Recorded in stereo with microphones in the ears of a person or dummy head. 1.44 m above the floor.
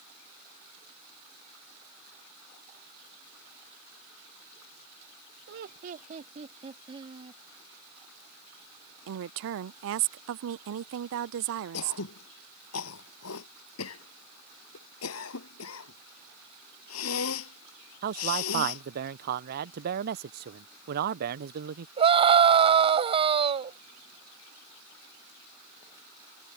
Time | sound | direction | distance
5.5 | laughter | 55° right (ahead or behind) | ?
9.1 | a woman speaking | 60° right (ahead or behind) | ?
11.7 | throat clearing | 85° left | ?
18.0 | a man speaking | 50° right (ahead or behind) | ?
22.0 | a scream | 25° right (ahead or behind) | ?